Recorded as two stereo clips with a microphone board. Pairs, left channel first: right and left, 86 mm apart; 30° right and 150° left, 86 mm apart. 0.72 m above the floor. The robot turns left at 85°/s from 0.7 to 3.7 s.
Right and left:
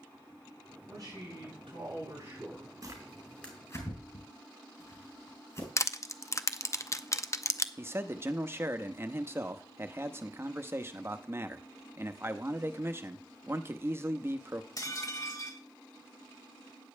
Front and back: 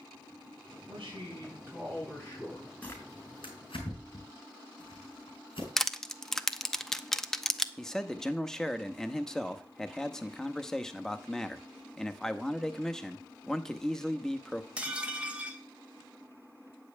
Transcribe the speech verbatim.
Was she tall or short? He said that General Sheridan and himself had had some conversation about the matter, and if I wanted a commission, one could easily be pro...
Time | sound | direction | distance
0.9 | a man speaking | 150° left | 8 m
2.8 | tearing paper | 40° left | 4 m
5.8 | crushing | 115° right | 0.6 m
7.8 | a man speaking | 50° left | 0.8 m
14.8 | dishes clattering | 135° right | 1.2 m